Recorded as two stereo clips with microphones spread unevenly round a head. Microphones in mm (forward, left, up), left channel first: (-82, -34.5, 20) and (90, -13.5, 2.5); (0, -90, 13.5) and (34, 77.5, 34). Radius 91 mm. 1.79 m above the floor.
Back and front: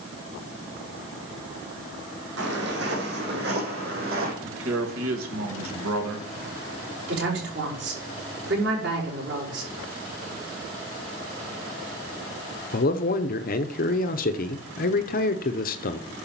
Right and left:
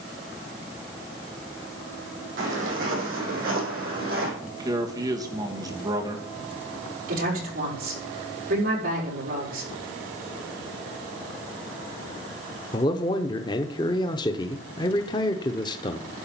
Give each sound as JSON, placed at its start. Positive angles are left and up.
{"t": 2.4, "sound": "footsteps", "azimuth_deg": 40, "distance_m": 5.5}
{"t": 4.4, "sound": "a man speaking", "azimuth_deg": 10, "distance_m": 2.5}
{"t": 7.1, "sound": "a woman speaking", "azimuth_deg": 40, "distance_m": 5.0}
{"t": 12.7, "sound": "a man speaking", "azimuth_deg": -170, "distance_m": 0.8}